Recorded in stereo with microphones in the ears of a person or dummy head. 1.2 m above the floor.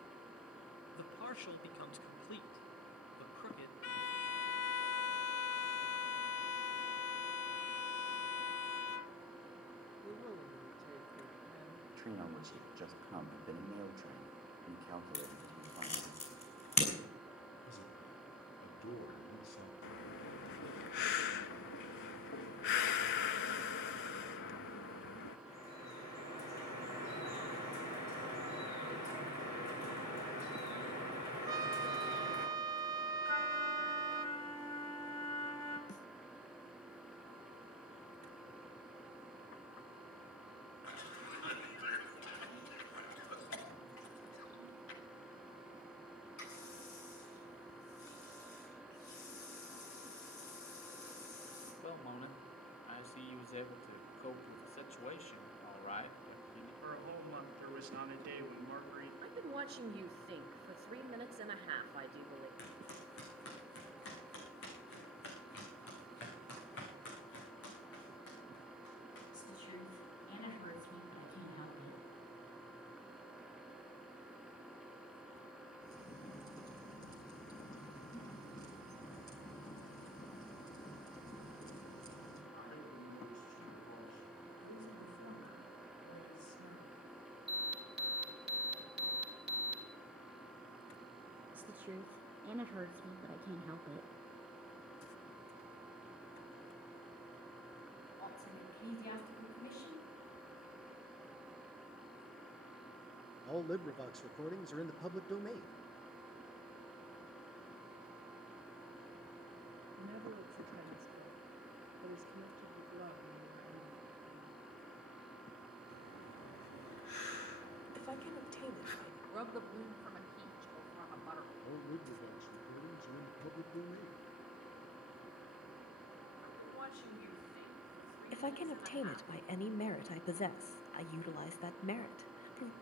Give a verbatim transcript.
The partial becomes complete. The crooked train on which he had just come had been a mail train, and calculated to be fine. Was it a door inside? Well, Mona, I see you was able to cope with the situation, all right. For a whole month, there was not a day when Marguerite... I've been watching you think for three minutes and a half, I do believe. It's the truth, and it hurts me, but I can't help it. The truth, and it hurts me, but I can't help it. What's an ecclesiastical commission? All LibriVox recordings are in the public domain. Never it's a telescope, but is connected with love in your own. If I can obtain it, I rub the bloom from a peach or from a butter. All LibriVox recordings are in the public domain. If I can obtain it by any merit I possess, I utilize that merit. For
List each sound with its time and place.
0.9 s a man speaking: 70° left (ahead or behind), 0.8 m
3.8 s a violin: 80° left, 0.5 m
10.0 s a man speaking: 5° left (ahead or behind), 1.5 m
11.9 s a man speaking: 20° right (ahead or behind), 1.5 m
15.1 s scissors: 30° left (ahead or behind), 6 m
17.6 s a man speaking: 60° left (ahead or behind), 3 m
19.8 s breathing: 65° left (ahead or behind), 0.7 m
25.5 s dripping: 40° left (ahead or behind), 9.5 m
31.5 s a trumpet: 20° right (ahead or behind), 0.7 m
33.2 s a flute: 20° left (ahead or behind), 5 m
35.9 s a snare drum: 30° left (ahead or behind), 0.6 m
40.8 s a cough: 90° left, 3 m
46.4 s a running tap: 70° left (ahead or behind), 8 m
51.8 s a man speaking: 30° left (ahead or behind), 1.4 m
56.8 s a man speaking: 65° right (ahead or behind), 1.9 m
59.2 s a woman speaking: 30° right (ahead or behind), 1.1 m
62.6 s footsteps: 70° left (ahead or behind), 6 m; by 69.2 s 85° left, 9.5 m
69.3 s a woman speaking: 30° left (ahead or behind), 10 m
75.8 s a crack: 25° left (ahead or behind), 1.9 m
82.5 s a man speaking: 50° left (ahead or behind), 6.5 m
84.6 s a woman speaking: 85° left, 3.5 m
87.5 s an alarm: 35° right (ahead or behind), 2.5 m
91.5 s a woman speaking: 10° right (ahead or behind), 0.5 m
98.2 s a woman speaking: 35° left (ahead or behind), 9.5 m
103.4 s a man speaking: 5° left (ahead or behind), 0.9 m
110.0 s a woman speaking: 45° right (ahead or behind), 1.2 m
115.9 s breathing: 80° left, 3.5 m
118.0 s a woman speaking: 5° left (ahead or behind), 2 m
119.3 s a woman speaking: centre (ahead or behind), 2 m
121.6 s a man speaking: 45° left (ahead or behind), 0.8 m
126.4 s a woman speaking: 85° left, 3.5 m
128.3 s a woman speaking: 30° left (ahead or behind), 0.6 m